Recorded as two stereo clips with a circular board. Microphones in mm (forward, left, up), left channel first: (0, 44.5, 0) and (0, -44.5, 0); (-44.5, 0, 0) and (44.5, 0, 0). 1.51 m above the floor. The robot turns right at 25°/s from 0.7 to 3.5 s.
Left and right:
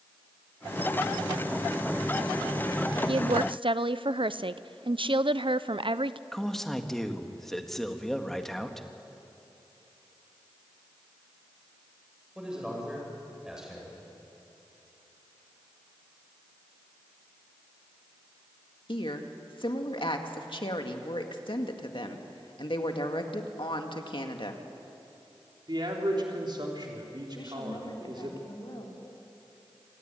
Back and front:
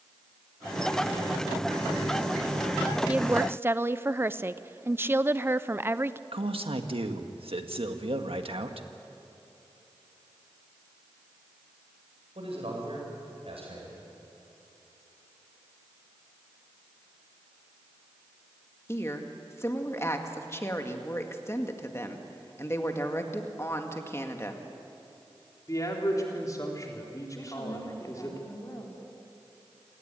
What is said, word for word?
Did work steadily for her sake and shielded her from every. Of course I do, said Sylvia right out. Here, similar acts of charity were extended to them, and they were directed on to Canada. The average consumption of each Fish are more colony is it abundant in the world.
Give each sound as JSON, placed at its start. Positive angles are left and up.
{"t": 3.1, "sound": "a woman speaking", "azimuth_deg": -75, "distance_m": 0.6}
{"t": 6.3, "sound": "a man speaking", "azimuth_deg": 5, "distance_m": 1.6}
{"t": 12.3, "sound": "a man speaking", "azimuth_deg": -5, "distance_m": 8.0}
{"t": 18.9, "sound": "a woman speaking", "azimuth_deg": 120, "distance_m": 2.0}
{"t": 25.7, "sound": "a man speaking", "azimuth_deg": -125, "distance_m": 3.5}
{"t": 27.4, "sound": "a woman speaking", "azimuth_deg": 130, "distance_m": 4.0}